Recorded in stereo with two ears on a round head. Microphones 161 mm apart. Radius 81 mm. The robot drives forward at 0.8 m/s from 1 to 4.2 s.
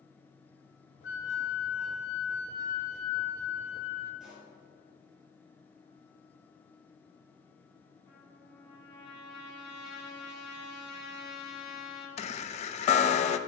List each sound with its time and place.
1.0 s a flute: 65° left (ahead or behind), 1.3 m; by 4.1 s 30° left (ahead or behind), 2.5 m
4.2 s a pop: 5° right (ahead or behind), 4 m
8.1 s a trumpet: 70° left (ahead or behind), 4 m
12.2 s a chime: 35° left (ahead or behind), 0.5 m